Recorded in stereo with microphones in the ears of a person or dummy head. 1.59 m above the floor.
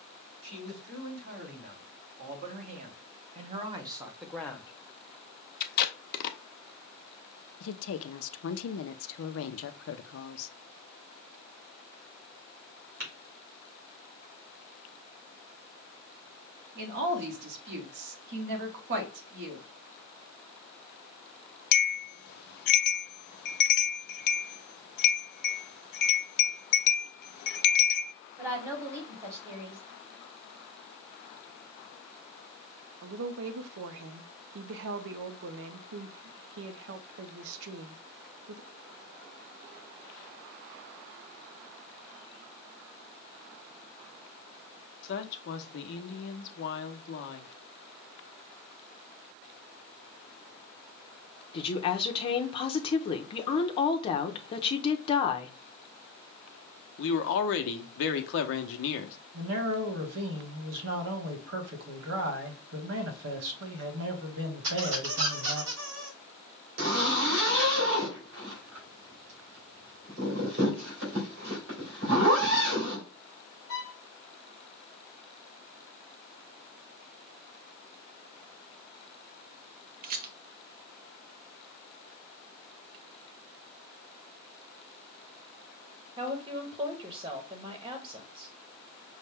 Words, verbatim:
She withdrew entirely now, all but her hand, and her eyes sought the ground. It had taken us twenty minutes to arrange our protocols. In all these disputes, he never quite yielded. But I have no belief in such theories. A little way before him, he beheld the old woman whom he had helped from the stream. With Such was the Indian's wild life. Did you ascertain positively, beyond all doubt, that she did die? We were already very clever engineers. The narrow ravine was not only perfectly dry, but manifestly had never been the bed of any mountain. How have you employed yourself in my absence?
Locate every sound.
0.4 s a man speaking: 55° right (ahead or behind), 2 m; by 4.7 s 25° left (ahead or behind), 0.5 m
5.6 s tape being pulled: 50° left (ahead or behind), 0.6 m
7.6 s a woman speaking: 70° left (ahead or behind), 0.5 m
13.0 s tapping: 60° right (ahead or behind), 3 m
16.8 s a woman speaking: 60° right (ahead or behind), 1.3 m
21.7 s a bell: 55° left (ahead or behind), 0.7 m
28.4 s a woman speaking: 15° right (ahead or behind), 1.2 m
33.0 s a woman speaking: 65° right (ahead or behind), 0.5 m
45.0 s a woman speaking: 60° left (ahead or behind), 0.8 m
51.5 s a woman speaking: 30° left (ahead or behind), 0.6 m
57.0 s a man speaking: 70° left (ahead or behind), 0.7 m
59.3 s a man speaking: 75° right (ahead or behind), 1.5 m
64.6 s a squeak: 60° right (ahead or behind), 1.8 m
66.8 s a zipper: 50° right (ahead or behind), 3 m
73.7 s a violin: 65° left (ahead or behind), 1.0 m
80.0 s a rattle: 45° right (ahead or behind), 0.5 m
86.2 s a woman speaking: 25° right (ahead or behind), 0.9 m